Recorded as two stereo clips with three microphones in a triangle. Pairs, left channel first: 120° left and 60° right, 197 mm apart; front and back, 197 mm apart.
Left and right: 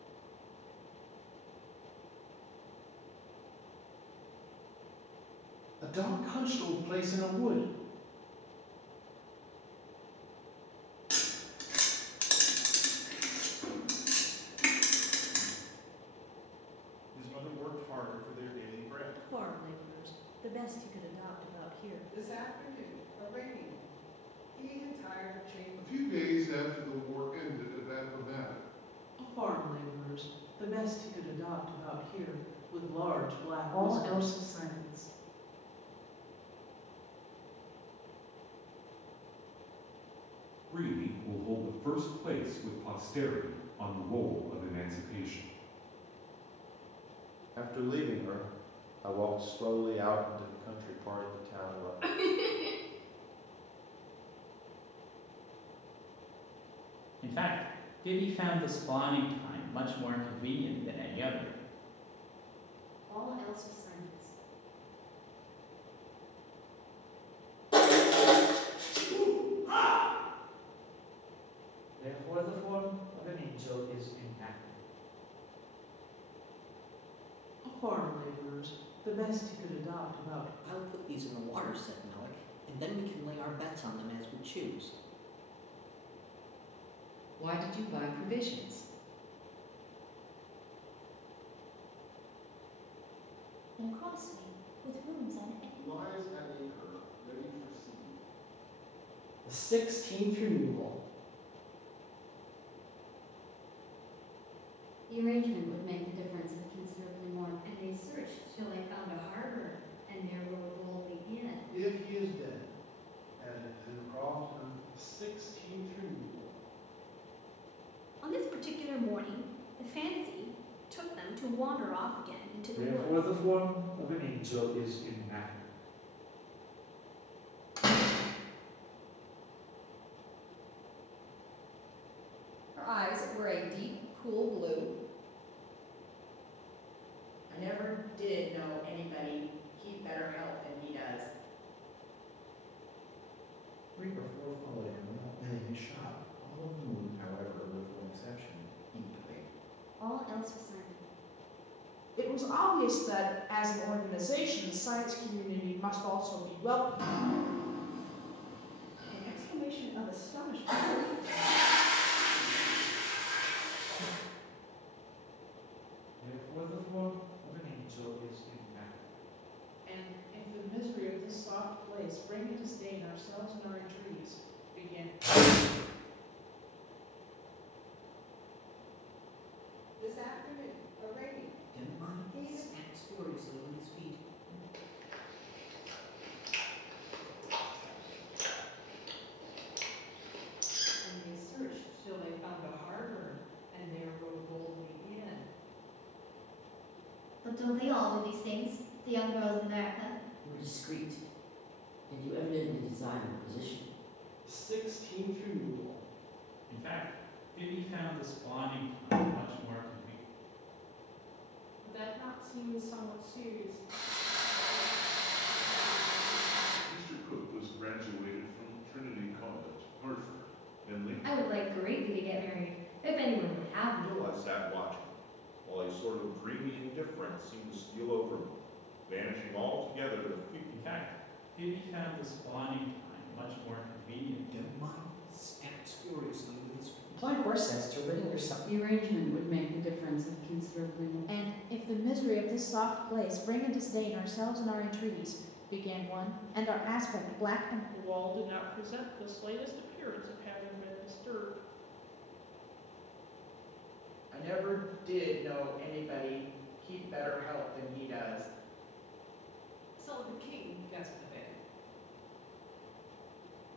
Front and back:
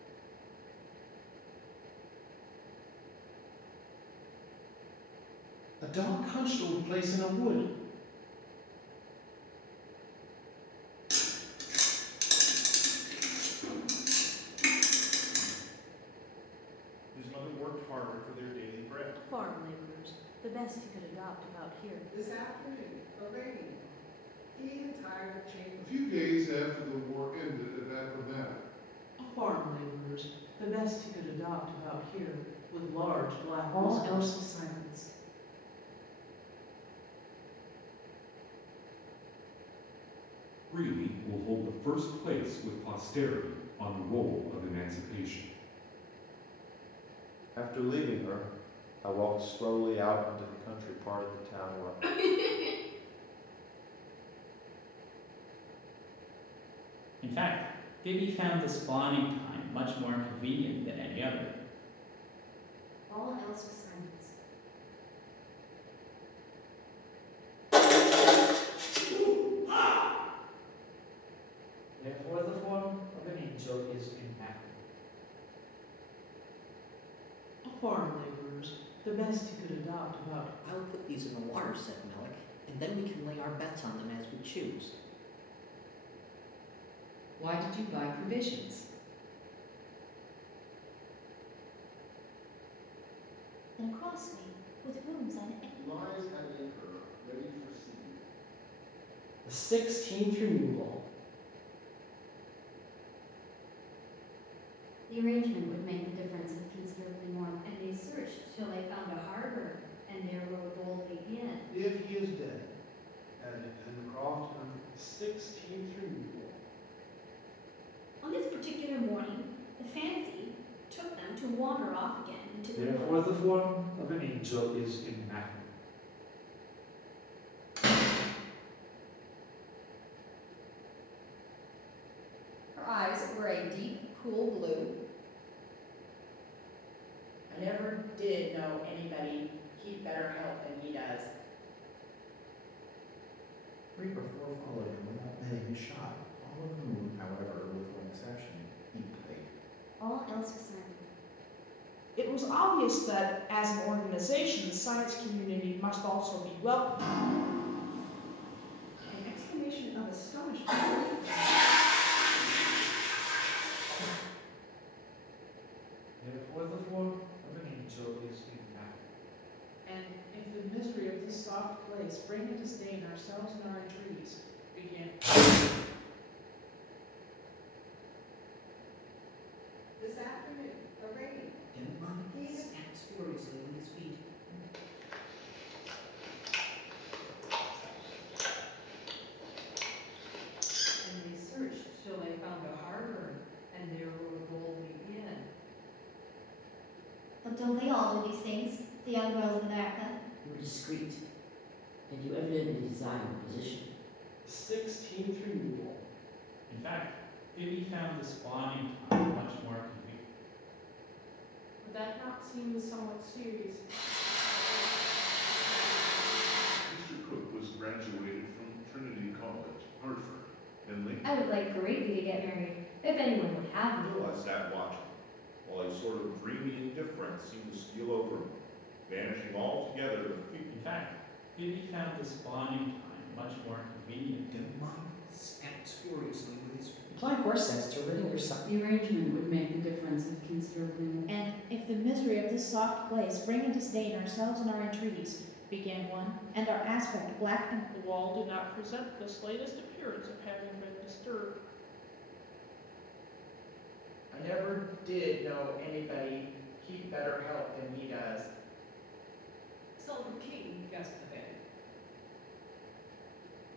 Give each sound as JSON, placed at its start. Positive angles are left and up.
{"t": 5.8, "sound": "a man speaking", "azimuth_deg": 15, "distance_m": 0.7}
{"t": 11.1, "sound": "tapping", "azimuth_deg": -155, "distance_m": 0.7}
{"t": 17.1, "sound": "a man speaking", "azimuth_deg": -110, "distance_m": 0.8}
{"t": 19.1, "sound": "a woman speaking", "azimuth_deg": -100, "distance_m": 0.6}
{"t": 22.1, "sound": "a woman speaking", "azimuth_deg": 175, "distance_m": 1.7}
{"t": 25.8, "sound": "a man speaking", "azimuth_deg": 140, "distance_m": 1.3}
{"t": 29.2, "sound": "a woman speaking", "azimuth_deg": 30, "distance_m": 1.3}
{"t": 33.7, "sound": "a woman speaking", "azimuth_deg": 40, "distance_m": 1.0}
{"t": 40.7, "sound": "a man speaking", "azimuth_deg": 20, "distance_m": 1.8}
{"t": 47.6, "sound": "a man speaking", "azimuth_deg": -30, "distance_m": 0.6}
{"t": 52.0, "sound": "laughter", "azimuth_deg": -160, "distance_m": 1.2}
{"t": 57.2, "sound": "a man speaking", "azimuth_deg": 165, "distance_m": 0.8}
{"t": 63.1, "sound": "a woman speaking", "azimuth_deg": -20, "distance_m": 1.2}
{"t": 67.7, "sound": "writing", "azimuth_deg": 90, "distance_m": 0.9}
{"t": 69.1, "sound": "a shout", "azimuth_deg": -170, "distance_m": 0.7}
{"t": 72.0, "sound": "a man speaking", "azimuth_deg": -70, "distance_m": 2.0}
{"t": 77.6, "sound": "a woman speaking", "azimuth_deg": 0, "distance_m": 0.8}
{"t": 80.6, "sound": "a man speaking", "azimuth_deg": -20, "distance_m": 0.5}
{"t": 87.4, "sound": "a woman speaking", "azimuth_deg": 155, "distance_m": 0.8}
{"t": 93.8, "sound": "a woman speaking", "azimuth_deg": -25, "distance_m": 0.6}
{"t": 95.8, "sound": "a man speaking", "azimuth_deg": 165, "distance_m": 1.3}
{"t": 99.5, "sound": "a man speaking", "azimuth_deg": 80, "distance_m": 0.8}
{"t": 105.1, "sound": "a woman speaking", "azimuth_deg": -60, "distance_m": 1.0}
{"t": 107.6, "sound": "a woman speaking", "azimuth_deg": -40, "distance_m": 2.0}
{"t": 111.7, "sound": "a man speaking", "azimuth_deg": -55, "distance_m": 1.7}
{"t": 114.9, "sound": "a man speaking", "azimuth_deg": -70, "distance_m": 1.2}
{"t": 118.2, "sound": "a woman speaking", "azimuth_deg": -145, "distance_m": 0.9}
{"t": 122.8, "sound": "a man speaking", "azimuth_deg": -85, "distance_m": 1.7}
{"t": 127.8, "sound": "a door slam", "azimuth_deg": -170, "distance_m": 0.6}
{"t": 132.8, "sound": "a woman speaking", "azimuth_deg": -120, "distance_m": 0.7}
{"t": 137.5, "sound": "a woman speaking", "azimuth_deg": 155, "distance_m": 1.5}
{"t": 144.0, "sound": "a man speaking", "azimuth_deg": 75, "distance_m": 1.0}
{"t": 150.0, "sound": "a woman speaking", "azimuth_deg": -20, "distance_m": 0.6}
{"t": 152.2, "sound": "a woman speaking", "azimuth_deg": 55, "distance_m": 0.8}
{"t": 156.9, "sound": "dripping", "azimuth_deg": 155, "distance_m": 0.9}
{"t": 159.1, "sound": "a woman speaking", "azimuth_deg": -15, "distance_m": 0.6}
{"t": 160.7, "sound": "a toilet flushing", "azimuth_deg": -110, "distance_m": 1.7}
{"t": 166.2, "sound": "a man speaking", "azimuth_deg": 120, "distance_m": 1.6}
{"t": 169.9, "sound": "a woman speaking", "azimuth_deg": -15, "distance_m": 1.2}
{"t": 175.2, "sound": "tearing paper", "azimuth_deg": 160, "distance_m": 1.0}
{"t": 180.0, "sound": "a woman speaking", "azimuth_deg": -5, "distance_m": 2.0}
{"t": 181.7, "sound": "a man speaking", "azimuth_deg": -170, "distance_m": 1.0}
{"t": 184.7, "sound": "chewing", "azimuth_deg": -90, "distance_m": 0.6}
{"t": 191.0, "sound": "a woman speaking", "azimuth_deg": 70, "distance_m": 1.6}
{"t": 197.4, "sound": "a woman speaking", "azimuth_deg": 125, "distance_m": 1.4}
{"t": 200.4, "sound": "a man speaking", "azimuth_deg": 60, "distance_m": 1.1}
{"t": 204.4, "sound": "a man speaking", "azimuth_deg": -30, "distance_m": 1.8}
{"t": 206.7, "sound": "a man speaking", "azimuth_deg": 125, "distance_m": 1.6}
{"t": 209.1, "sound": "a door slam", "azimuth_deg": 115, "distance_m": 0.6}
{"t": 211.8, "sound": "a woman speaking", "azimuth_deg": 60, "distance_m": 1.7}
{"t": 213.9, "sound": "sawing", "azimuth_deg": -130, "distance_m": 1.4}
{"t": 216.9, "sound": "a man speaking", "azimuth_deg": -75, "distance_m": 1.6}
{"t": 221.2, "sound": "a woman speaking", "azimuth_deg": -40, "distance_m": 1.4}
{"t": 224.0, "sound": "a man speaking", "azimuth_deg": 160, "distance_m": 0.8}
{"t": 230.7, "sound": "a man speaking", "azimuth_deg": 135, "distance_m": 1.2}
{"t": 234.5, "sound": "a man speaking", "azimuth_deg": -15, "distance_m": 0.9}
{"t": 237.1, "sound": "a man speaking", "azimuth_deg": 60, "distance_m": 1.0}
{"t": 238.7, "sound": "a woman speaking", "azimuth_deg": 145, "distance_m": 1.3}
{"t": 241.3, "sound": "a woman speaking", "azimuth_deg": 180, "distance_m": 0.5}
{"t": 247.9, "sound": "a woman speaking", "azimuth_deg": -40, "distance_m": 0.6}
{"t": 254.3, "sound": "a woman speaking", "azimuth_deg": 20, "distance_m": 1.7}
{"t": 260.0, "sound": "a man speaking", "azimuth_deg": 175, "distance_m": 1.0}